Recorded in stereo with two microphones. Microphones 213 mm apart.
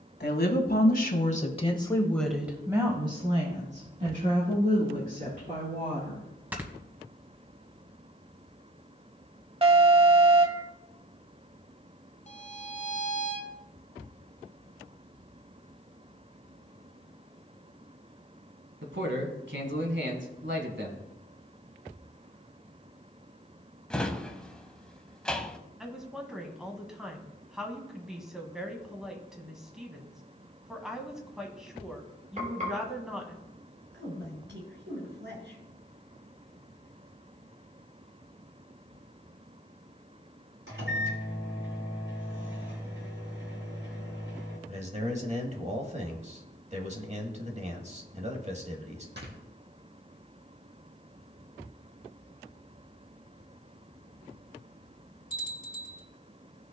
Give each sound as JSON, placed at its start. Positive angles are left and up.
{"t": 0.2, "sound": "a woman speaking", "side_deg": 50, "distance_m": 1.9}
{"t": 6.5, "sound": "snoring", "side_deg": -10, "distance_m": 1.3}
{"t": 9.6, "sound": "an alarm", "side_deg": -25, "distance_m": 0.9}
{"t": 12.3, "sound": "a violin", "side_deg": 35, "distance_m": 1.1}
{"t": 18.8, "sound": "a man speaking", "side_deg": -60, "distance_m": 1.9}
{"t": 23.9, "sound": "a drawer", "side_deg": 5, "distance_m": 0.7}
{"t": 25.8, "sound": "a woman speaking", "side_deg": -5, "distance_m": 1.6}
{"t": 32.4, "sound": "frying", "side_deg": -35, "distance_m": 5.5}
{"t": 33.9, "sound": "a woman speaking", "side_deg": -60, "distance_m": 4.0}
{"t": 40.7, "sound": "a microwave", "side_deg": -70, "distance_m": 4.0}
{"t": 44.7, "sound": "a man speaking", "side_deg": -35, "distance_m": 1.5}
{"t": 49.2, "sound": "snoring", "side_deg": -55, "distance_m": 3.0}
{"t": 55.3, "sound": "a bell", "side_deg": 60, "distance_m": 2.5}